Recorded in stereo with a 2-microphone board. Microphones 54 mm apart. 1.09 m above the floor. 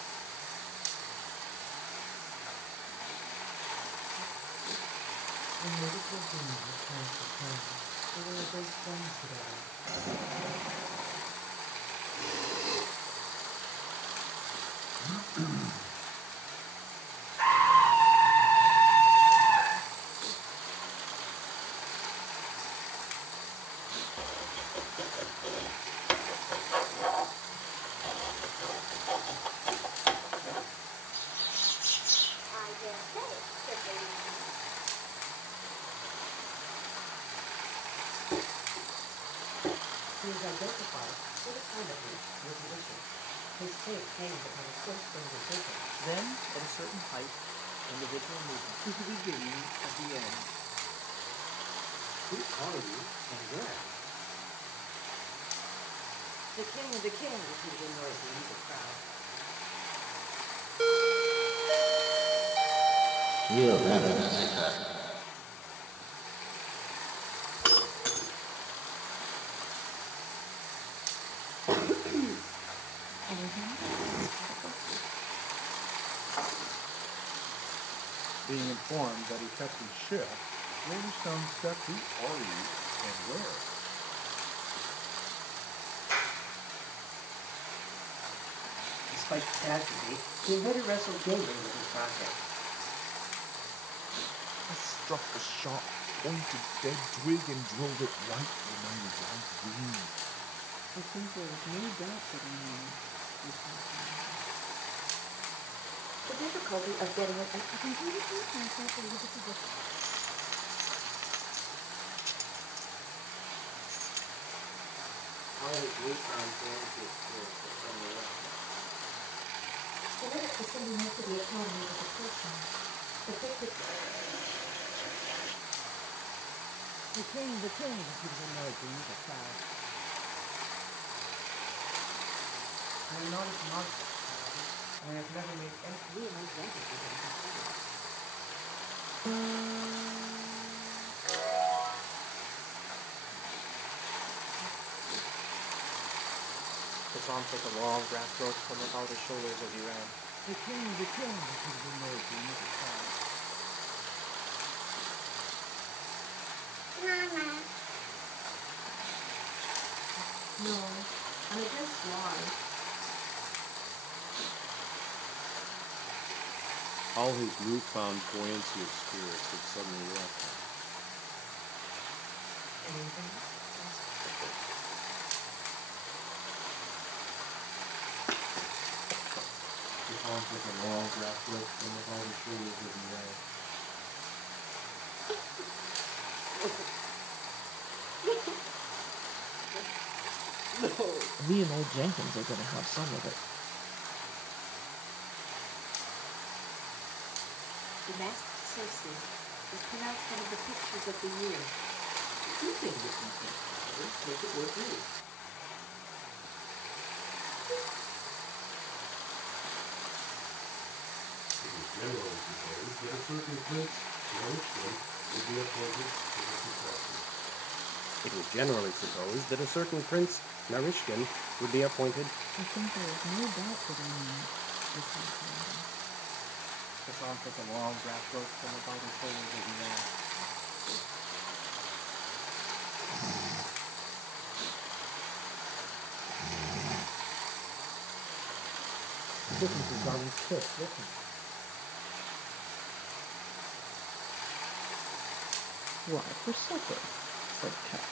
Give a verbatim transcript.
메디테이션 못할 때 이거를 좀 들어요. He was identified pseudo-privately with the issue. His tape hangs upon a close-fingered paper. Then, at a certain height, individual movement is the beginning of the end. Who are you and where? The king of the king, repeated in noisy music crowd. You abandoned us, I said. Anything? Freckle? Being informed that he kept his ship, Waterstone stepped, who are you and where? Despite catastrophe, the invader wrestled gaily with his rocket. I struck a sharp, pointed, dead twig and drove it right through my right wing. I think there is no doubt that I knew you came from there. The difficulty of getting it at... I concluded from the timestamp for user position. All his newfound buoyancy of spirits had suddenly left him. The litter vicinity next to the academy was approaching. The big big... The king, the king, repeated in noisy music crowd. I am not as monstrous, however, and I have never made any... We in Atlantis are going to have several of us. I saw him take a long grass rope from about his shoulders as he ran. The king, the king, repeated in noisy music crowd. Mama. No, and I guess why. All his newfound buoyancy of spirits had suddenly left him. Anything? Gasped Freckle. I saw him take a long grass rope from about his shoulders as he ran. No. Me and old Jenkins are going to have some of it. The Masked Circe was pronounced one of the pictures of the year. The truth may be a few tints clouder. Make it worth reading. It was generally supposed that a certain prince, Merishlim, would be appointed to the succession. It was generally supposed that a certain Prince Merishkin would be appointed. I think there is no doubt that I knew you came from there. I saw him take a long grass rope from about his shoulders as he ran. Listen to Zom's kiss, listen. Why, for supper, said Cat.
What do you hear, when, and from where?
5.6 s a woman speaking: 50° left (ahead or behind), 3.5 m
9.8 s an explosion: 65° right (ahead or behind), 1.0 m
12.1 s breathing: 65° left (ahead or behind), 4.5 m
15.0 s throat clearing: 35° left (ahead or behind), 6.5 m
17.4 s a scream: 40° left (ahead or behind), 4.5 m
24.2 s chopping: 20° left (ahead or behind), 1.1 m
31.1 s a bird: 45° left (ahead or behind), 1.7 m
32.5 s a woman speaking: 30° left (ahead or behind), 4 m
38.3 s dishes clattering: 90° left, 9 m
40.2 s a man speaking: 80° left, 4.5 m
46.0 s a man speaking: 70° left (ahead or behind), 1.5 m
48.9 s a woman speaking: 15° left (ahead or behind), 2 m
52.3 s a man speaking: 40° left (ahead or behind), 3 m
56.6 s a woman speaking: 30° left (ahead or behind), 3 m
60.8 s a doorbell: 5° right (ahead or behind), 0.6 m
67.6 s breaking glass: 30° left (ahead or behind), 3 m
71.7 s a cough: 60° right (ahead or behind), 1.0 m
73.3 s a woman speaking: 15° right (ahead or behind), 2.5 m
76.3 s a drawer: 65° left (ahead or behind), 4 m
78.4 s a man speaking: 25° left (ahead or behind), 1.3 m
81.9 s a man speaking: 35° left (ahead or behind), 1.7 m
86.1 s a clap: 50° left (ahead or behind), 3.5 m
89.1 s a man speaking: 85° left, 7.5 m
94.7 s a man speaking: 5° right (ahead or behind), 0.6 m
101.0 s a woman speaking: 65° left (ahead or behind), 2.0 m
106.2 s a woman speaking: 35° left (ahead or behind), 3.5 m
107.7 s a woman speaking: 25° left (ahead or behind), 1.3 m
109.9 s keys jangling: 60° right (ahead or behind), 1.4 m
115.6 s a man speaking: 65° left (ahead or behind), 9.5 m
120.2 s a woman speaking: 50° left (ahead or behind), 5.5 m
123.8 s a running tap: 55° left (ahead or behind), 9.5 m
127.2 s a woman speaking: 60° left (ahead or behind), 0.6 m
133.1 s a woman speaking: 80° left, 5 m
136.1 s a woman speaking: 35° left (ahead or behind), 2.5 m
139.2 s a guitar: 25° right (ahead or behind), 1.2 m
141.2 s a chime: 35° left (ahead or behind), 4.5 m
147.1 s a man speaking: 10° left (ahead or behind), 1.3 m
150.5 s a woman speaking: 25° left (ahead or behind), 0.9 m
157.0 s a child speaking: 25° right (ahead or behind), 1.0 m
160.6 s a woman speaking: 80° left, 8.5 m
167.2 s a man speaking: centre (ahead or behind), 0.6 m
172.8 s a woman speaking: 35° left (ahead or behind), 3.5 m
178.3 s running footsteps: 55° left (ahead or behind), 1.8 m
180.1 s a man speaking: 85° left, 9 m
185.3 s crying: 20° right (ahead or behind), 2 m
191.4 s a woman speaking: 20° left (ahead or behind), 0.5 m
198.1 s a woman speaking: 50° left (ahead or behind), 3 m
202.5 s a man speaking: 85° left, 9.5 m
207.7 s a cowbell: 65° left (ahead or behind), 3 m
211.6 s a man speaking: 70° left (ahead or behind), 9.5 m
218.2 s a man speaking: 50° left (ahead or behind), 0.6 m
222.6 s a woman speaking: 60° left (ahead or behind), 1.3 m
227.1 s a man speaking: 80° left, 1.7 m
233.0 s snoring: 75° right (ahead or behind), 0.7 m
239.5 s a man speaking: 55° left (ahead or behind), 1.0 m
246.1 s a woman speaking: 30° left (ahead or behind), 0.9 m